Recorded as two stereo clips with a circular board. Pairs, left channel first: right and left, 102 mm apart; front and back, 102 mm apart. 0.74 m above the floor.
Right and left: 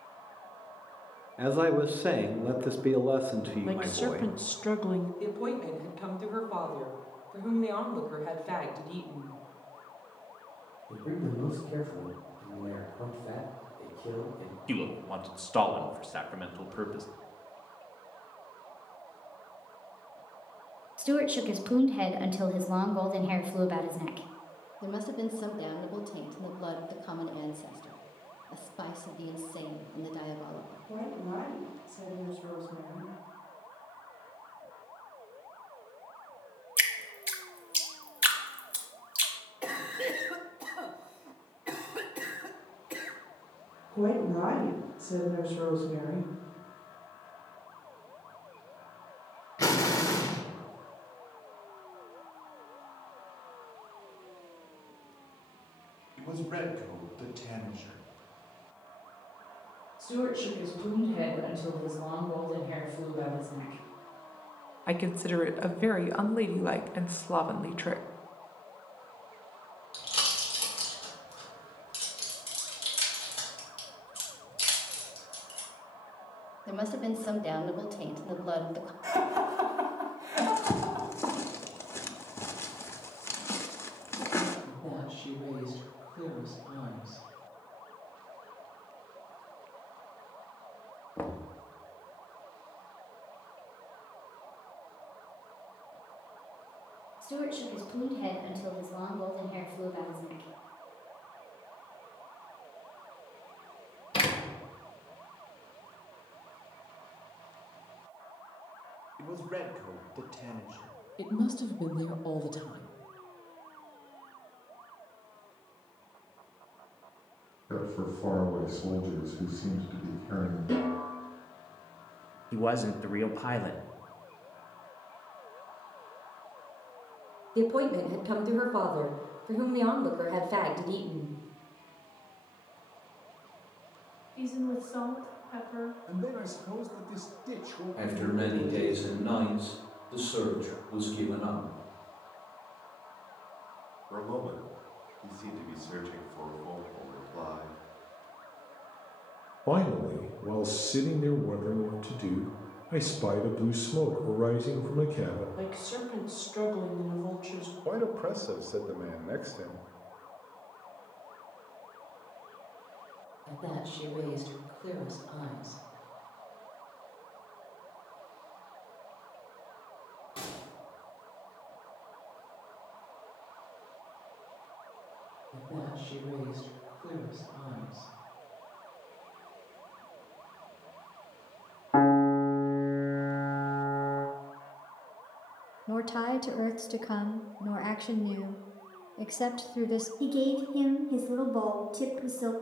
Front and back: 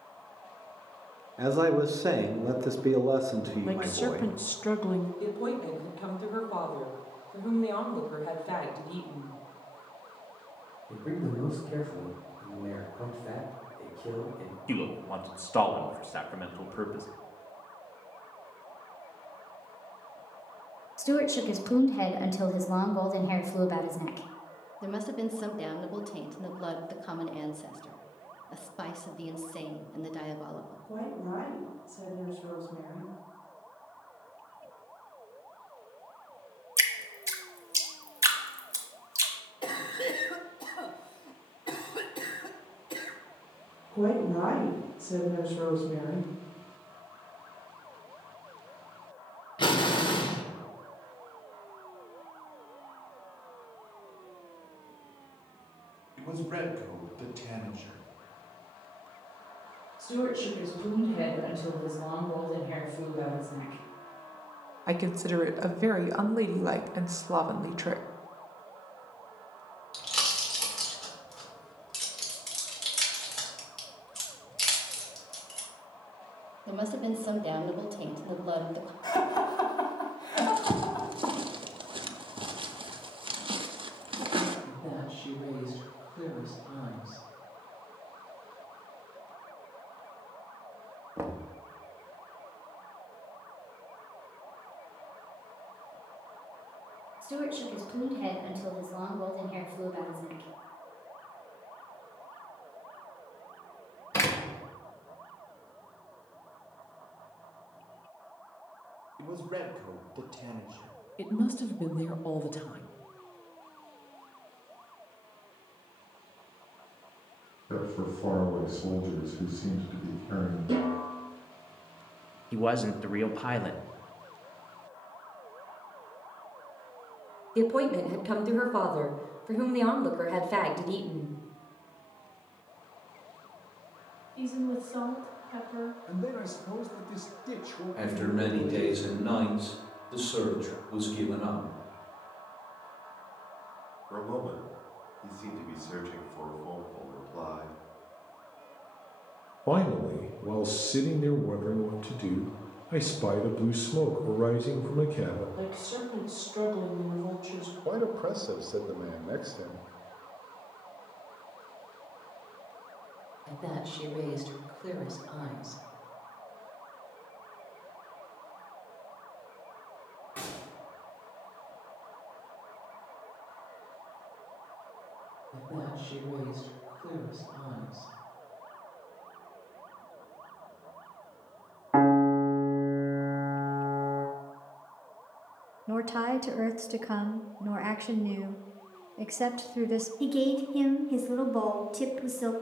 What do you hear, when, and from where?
1.4 s a man speaking: 150° left, 0.7 m
3.7 s a woman speaking: 40° right, 0.5 m
5.2 s a woman speaking: 10° right, 1.6 m
10.9 s a man speaking: 85° right, 2 m
14.7 s a man speaking: 10° right, 0.8 m
21.0 s a woman speaking: 25° left, 0.8 m
24.8 s a woman speaking: 85° right, 0.9 m
30.8 s a woman speaking: 65° right, 3.5 m
36.8 s dripping: 155° left, 1.2 m
39.6 s a cough: 15° left, 0.9 m
43.9 s a woman speaking: 75° right, 2 m
49.6 s an explosion: 35° right, 0.8 m
56.2 s a man speaking: 115° right, 2.5 m
60.0 s a woman speaking: 50° right, 2.5 m
64.9 s a woman speaking: 150° right, 0.5 m
69.9 s a pop: 85° right, 2 m
76.7 s a woman speaking: 170° right, 1.1 m
79.0 s laughter: 40° left, 1.3 m
80.4 s a drawer: 150° right, 0.6 m
84.7 s a woman speaking: 85° right, 3.5 m
91.2 s knocking: 140° right, 0.7 m
97.2 s a woman speaking: 110° right, 2.0 m
104.1 s a door slam: 65° right, 1.6 m
109.2 s a man speaking: 165° left, 0.8 m
111.2 s a woman speaking: 65° right, 0.7 m
117.7 s a man speaking: 30° right, 3 m
120.7 s a snare drum: 140° right, 3.5 m
122.5 s a man speaking: 75° right, 0.6 m
127.5 s a woman speaking: 90° left, 1.0 m
134.3 s a woman speaking: 140° right, 3 m
136.1 s a man speaking: 45° left, 0.7 m
138.0 s a man speaking: 90° right, 3 m
144.1 s a man speaking: 65° right, 2.5 m
149.7 s a man speaking: 50° right, 0.7 m
155.6 s a woman speaking: 130° right, 2.5 m
157.8 s a man speaking: 150° left, 0.7 m
163.5 s a woman speaking: 95° right, 2 m
170.4 s a gunshot: 70° right, 1.5 m
175.5 s a woman speaking: 120° right, 3 m
181.9 s a piano: 115° right, 2 m
185.9 s a woman speaking: 125° right, 0.7 m
190.2 s a woman speaking: 90° left, 1.3 m